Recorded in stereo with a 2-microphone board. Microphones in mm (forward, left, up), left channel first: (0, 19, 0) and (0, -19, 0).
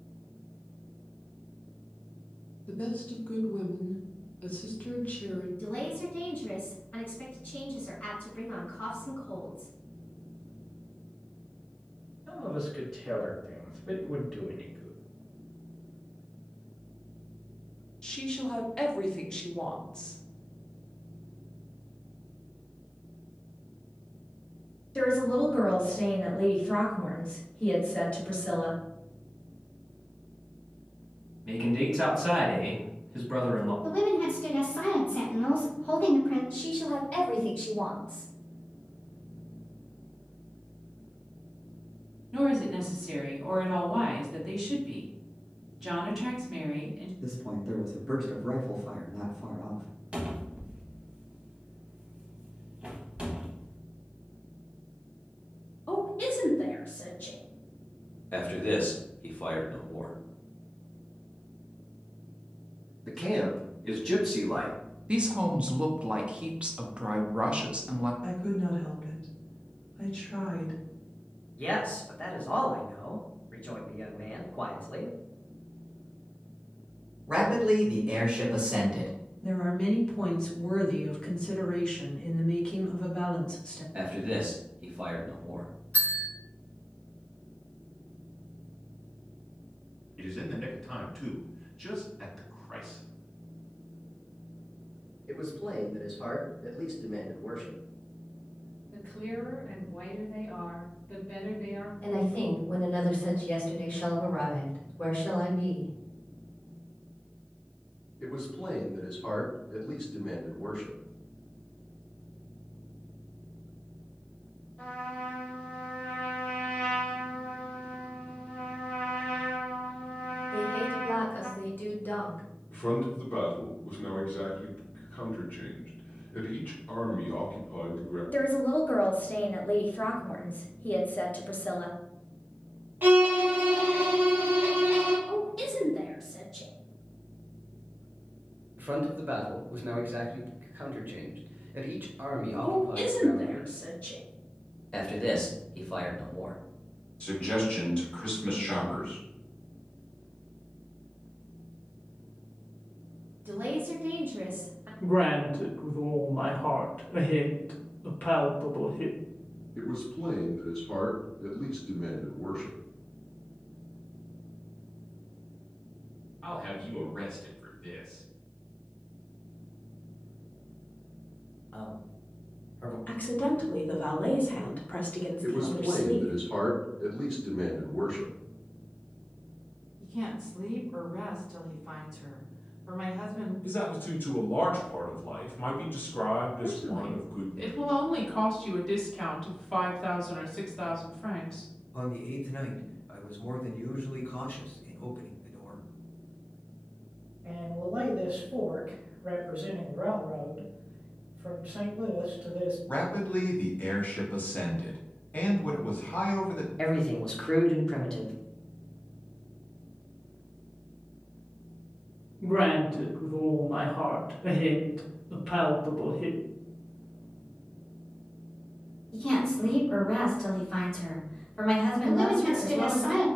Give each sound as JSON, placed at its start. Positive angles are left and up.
{"t": 2.7, "sound": "a woman speaking", "side_deg": 45, "distance_m": 0.7}
{"t": 5.6, "sound": "a woman speaking", "side_deg": 55, "distance_m": 1.8}
{"t": 12.3, "sound": "a man speaking", "side_deg": 5, "distance_m": 1.8}
{"t": 18.0, "sound": "a woman speaking", "side_deg": 20, "distance_m": 0.5}
{"t": 24.9, "sound": "a woman speaking", "side_deg": 35, "distance_m": 1.2}
{"t": 31.4, "sound": "a man speaking", "side_deg": 5, "distance_m": 1.9}
{"t": 33.8, "sound": "a woman speaking", "side_deg": 60, "distance_m": 1.3}
{"t": 36.5, "sound": "a woman speaking", "side_deg": 30, "distance_m": 1.7}
{"t": 42.3, "sound": "a woman speaking", "side_deg": 0, "distance_m": 1.5}
{"t": 47.2, "sound": "a man speaking", "side_deg": -5, "distance_m": 1.3}
{"t": 50.1, "sound": "a cupboard door", "side_deg": -30, "distance_m": 0.7}
{"t": 55.9, "sound": "a woman speaking", "side_deg": 60, "distance_m": 0.5}
{"t": 58.3, "sound": "a man speaking", "side_deg": 60, "distance_m": 0.7}
{"t": 63.1, "sound": "a man speaking", "side_deg": 5, "distance_m": 1.8}
{"t": 65.1, "sound": "a woman speaking", "side_deg": -35, "distance_m": 0.5}
{"t": 68.2, "sound": "a woman speaking", "side_deg": 40, "distance_m": 1.3}
{"t": 71.6, "sound": "a man speaking", "side_deg": 40, "distance_m": 0.8}
{"t": 77.3, "sound": "a man speaking", "side_deg": -25, "distance_m": 0.9}
{"t": 79.4, "sound": "a woman speaking", "side_deg": 25, "distance_m": 0.8}
{"t": 83.9, "sound": "a man speaking", "side_deg": -50, "distance_m": 0.7}
{"t": 85.9, "sound": "a bell", "side_deg": 40, "distance_m": 0.9}
{"t": 90.2, "sound": "a man speaking", "side_deg": 5, "distance_m": 1.9}
{"t": 95.3, "sound": "a man speaking", "side_deg": 10, "distance_m": 1.3}
{"t": 98.9, "sound": "a woman speaking", "side_deg": 45, "distance_m": 1.4}
{"t": 102.0, "sound": "a woman speaking", "side_deg": 45, "distance_m": 1.5}
{"t": 108.2, "sound": "a man speaking", "side_deg": 25, "distance_m": 1.7}
{"t": 114.8, "sound": "a trumpet", "side_deg": 40, "distance_m": 1.1}
{"t": 120.5, "sound": "a woman speaking", "side_deg": 75, "distance_m": 0.8}
{"t": 122.7, "sound": "a man speaking", "side_deg": 60, "distance_m": 0.8}
{"t": 128.3, "sound": "a woman speaking", "side_deg": 55, "distance_m": 0.5}
{"t": 133.0, "sound": "a violin", "side_deg": -75, "distance_m": 0.5}
{"t": 135.3, "sound": "a woman speaking", "side_deg": 5, "distance_m": 1.2}
{"t": 138.8, "sound": "a man speaking", "side_deg": -75, "distance_m": 0.7}
{"t": 142.6, "sound": "a woman speaking", "side_deg": 50, "distance_m": 1.8}
{"t": 144.9, "sound": "a man speaking", "side_deg": 25, "distance_m": 0.8}
{"t": 147.2, "sound": "a man speaking", "side_deg": 30, "distance_m": 1.7}
{"t": 153.4, "sound": "a woman speaking", "side_deg": -80, "distance_m": 0.5}
{"t": 155.0, "sound": "a woman speaking", "side_deg": 50, "distance_m": 1.1}
{"t": 159.8, "sound": "a man speaking", "side_deg": 5, "distance_m": 1.8}
{"t": 166.4, "sound": "a man speaking", "side_deg": 20, "distance_m": 1.5}
{"t": 171.7, "sound": "a man speaking", "side_deg": 60, "distance_m": 0.9}
{"t": 173.1, "sound": "a woman speaking", "side_deg": 55, "distance_m": 0.7}
{"t": 175.4, "sound": "a man speaking", "side_deg": 15, "distance_m": 1.8}
{"t": 180.0, "sound": "a woman speaking", "side_deg": 0, "distance_m": 1.2}
{"t": 183.6, "sound": "a man speaking", "side_deg": 75, "distance_m": 0.8}
{"t": 186.6, "sound": "a woman speaking", "side_deg": 15, "distance_m": 1.1}
{"t": 191.9, "sound": "a man speaking", "side_deg": 60, "distance_m": 0.7}
{"t": 197.4, "sound": "a man speaking", "side_deg": -40, "distance_m": 0.8}
{"t": 202.9, "sound": "a man speaking", "side_deg": 60, "distance_m": 0.7}
{"t": 206.8, "sound": "a man speaking", "side_deg": 20, "distance_m": 0.6}
{"t": 212.4, "sound": "a woman speaking", "side_deg": -5, "distance_m": 1.0}
{"t": 219.1, "sound": "a woman speaking", "side_deg": 20, "distance_m": 1.4}
{"t": 222.1, "sound": "a woman speaking", "side_deg": 10, "distance_m": 1.8}